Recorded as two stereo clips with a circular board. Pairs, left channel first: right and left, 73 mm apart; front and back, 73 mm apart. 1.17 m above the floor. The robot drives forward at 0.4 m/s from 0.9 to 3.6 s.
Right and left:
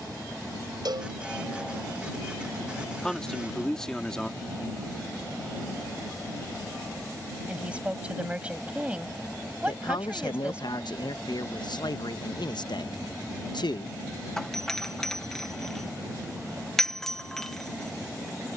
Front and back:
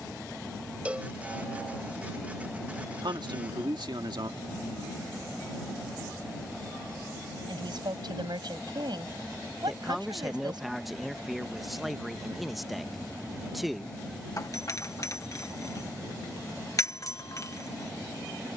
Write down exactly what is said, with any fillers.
Constable Luisi on his arm. And he spoke to the Merchant King. What that Congress had no power to interfere with slavery in any state. Two,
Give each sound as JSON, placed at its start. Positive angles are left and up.
{"t": 0.8, "sound": "a cowbell", "azimuth_deg": 105}
{"t": 3.0, "sound": "a man speaking", "azimuth_deg": -170}
{"t": 7.5, "sound": "a woman speaking", "azimuth_deg": 165}
{"t": 9.7, "sound": "a man speaking", "azimuth_deg": -90}
{"t": 14.4, "sound": "a doorbell", "azimuth_deg": -5}